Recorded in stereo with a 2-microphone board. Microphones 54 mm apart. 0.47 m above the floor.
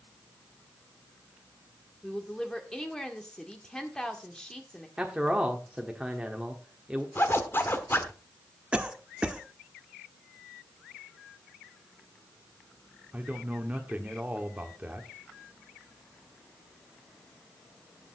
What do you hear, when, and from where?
2.0 s a woman speaking: 10° left (ahead or behind), 1.4 m
5.0 s a man speaking: 10° right (ahead or behind), 1.2 m
7.2 s a zipper: 40° left (ahead or behind), 1.2 m
8.7 s a cough: 20° right (ahead or behind), 1.0 m
13.1 s a man speaking: 25° right (ahead or behind), 1.4 m